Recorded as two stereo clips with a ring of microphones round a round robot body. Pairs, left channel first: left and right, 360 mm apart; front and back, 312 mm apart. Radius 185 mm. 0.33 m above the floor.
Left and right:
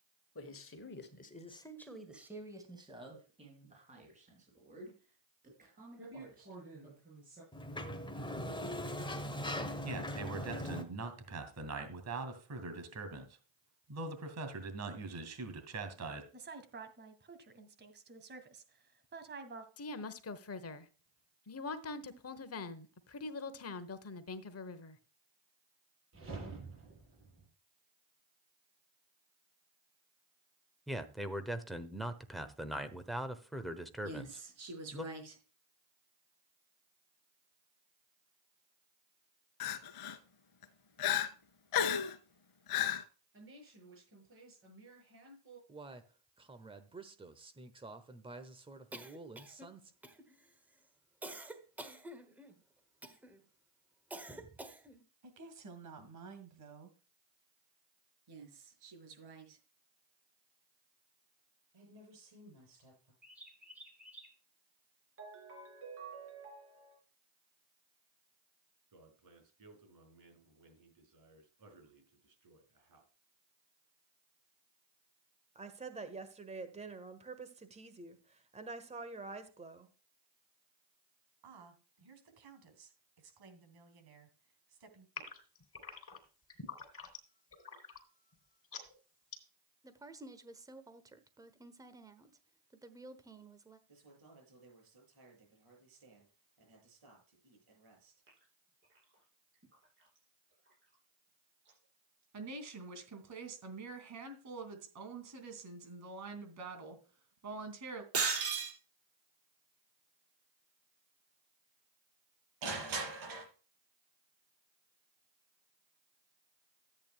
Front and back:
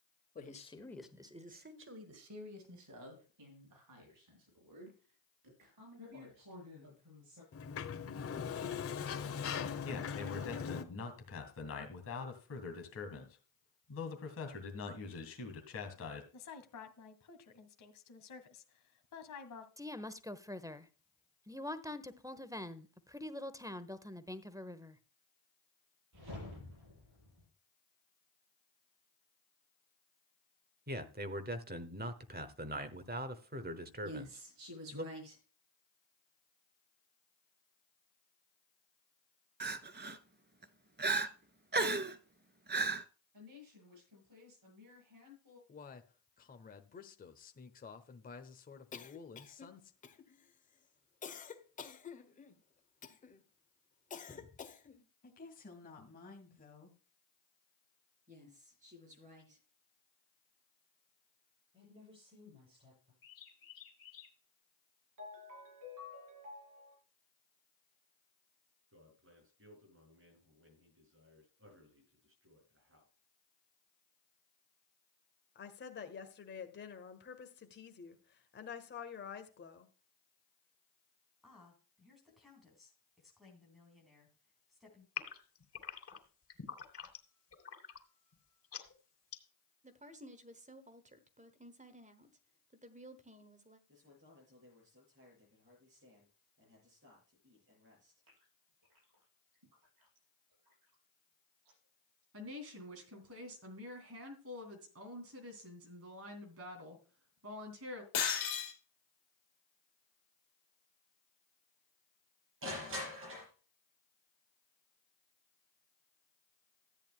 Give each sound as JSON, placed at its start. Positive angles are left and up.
{"t": 0.3, "sound": "a man speaking", "azimuth_deg": 55, "distance_m": 2.0}
{"t": 6.0, "sound": "a woman speaking", "azimuth_deg": -145, "distance_m": 7.5}
{"t": 7.5, "sound": "a sliding door", "azimuth_deg": 15, "distance_m": 1.2}
{"t": 9.8, "sound": "a man speaking", "azimuth_deg": -50, "distance_m": 2.5}
{"t": 16.3, "sound": "a woman speaking", "azimuth_deg": -30, "distance_m": 2.0}
{"t": 19.8, "sound": "a woman speaking", "azimuth_deg": 105, "distance_m": 1.1}
{"t": 26.1, "sound": "a whoosh", "azimuth_deg": -145, "distance_m": 7.5}
{"t": 30.9, "sound": "a man speaking", "azimuth_deg": 180, "distance_m": 0.9}
{"t": 34.0, "sound": "a woman speaking", "azimuth_deg": -135, "distance_m": 5.0}
{"t": 39.6, "sound": "crying", "azimuth_deg": 120, "distance_m": 1.0}
{"t": 43.3, "sound": "a woman speaking", "azimuth_deg": -145, "distance_m": 9.0}
{"t": 45.7, "sound": "a man speaking", "azimuth_deg": -30, "distance_m": 1.0}
{"t": 48.9, "sound": "a cough", "azimuth_deg": -10, "distance_m": 1.4}
{"t": 55.2, "sound": "a woman speaking", "azimuth_deg": -60, "distance_m": 2.5}
{"t": 58.3, "sound": "a woman speaking", "azimuth_deg": -110, "distance_m": 5.0}
{"t": 61.7, "sound": "a woman speaking", "azimuth_deg": -105, "distance_m": 8.0}
{"t": 63.2, "sound": "a bird", "azimuth_deg": -5, "distance_m": 2.0}
{"t": 65.2, "sound": "a ringtone", "azimuth_deg": -145, "distance_m": 3.0}
{"t": 68.9, "sound": "a man speaking", "azimuth_deg": -125, "distance_m": 5.5}
{"t": 75.5, "sound": "a woman speaking", "azimuth_deg": -30, "distance_m": 1.5}
{"t": 81.4, "sound": "a woman speaking", "azimuth_deg": -90, "distance_m": 3.5}
{"t": 85.2, "sound": "a gasp", "azimuth_deg": 40, "distance_m": 3.0}
{"t": 89.8, "sound": "a woman speaking", "azimuth_deg": -155, "distance_m": 1.2}
{"t": 93.9, "sound": "a man speaking", "azimuth_deg": -120, "distance_m": 8.5}
{"t": 98.3, "sound": "a gasp", "azimuth_deg": -150, "distance_m": 9.0}
{"t": 102.3, "sound": "a woman speaking", "azimuth_deg": -130, "distance_m": 3.0}
{"t": 108.1, "sound": "breaking glass", "azimuth_deg": -40, "distance_m": 4.0}
{"t": 112.6, "sound": "crushing", "azimuth_deg": -125, "distance_m": 6.5}